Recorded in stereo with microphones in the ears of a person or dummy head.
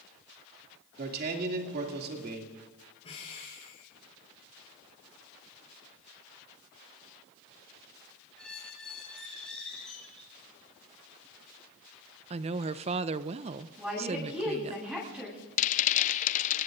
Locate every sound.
1.0 s a man speaking: 55° right (ahead or behind), 2.5 m
3.0 s breathing: 35° left (ahead or behind), 5 m
8.4 s a squeak: 5° left (ahead or behind), 4.5 m
12.3 s a woman speaking: 30° right (ahead or behind), 0.5 m
13.8 s a woman speaking: centre (ahead or behind), 9.5 m
15.6 s a rattle: 40° left (ahead or behind), 0.7 m